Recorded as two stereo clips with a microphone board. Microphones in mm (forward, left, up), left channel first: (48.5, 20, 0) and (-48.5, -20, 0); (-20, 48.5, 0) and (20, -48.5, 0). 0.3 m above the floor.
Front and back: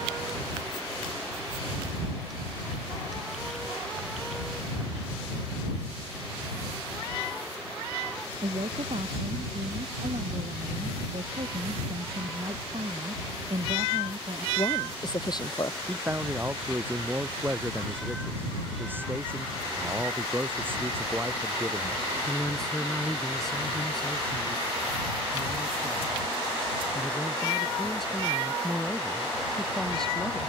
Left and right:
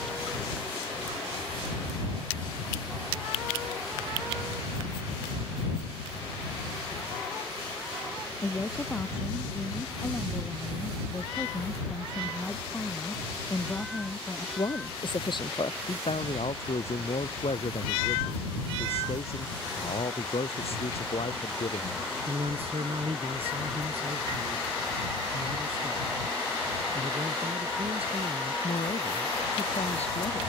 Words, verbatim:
A local bathroom used a lumber line was taken from some white china and brought home for us. One is sufficient for us. He found the altar to bring more pleasure than his riches, his station, and all the grossest sweets of life had given him. And then certainly they saw himself happy, and himself, and it went by the Queen's command. Moreover, he promised mother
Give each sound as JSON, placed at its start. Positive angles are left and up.
{"t": 8.4, "sound": "a woman speaking", "azimuth_deg": 180}
{"t": 14.6, "sound": "a woman speaking", "azimuth_deg": 70}
{"t": 15.9, "sound": "a man speaking", "azimuth_deg": 130}
{"t": 22.3, "sound": "a man speaking", "azimuth_deg": -65}
{"t": 28.6, "sound": "a woman speaking", "azimuth_deg": 110}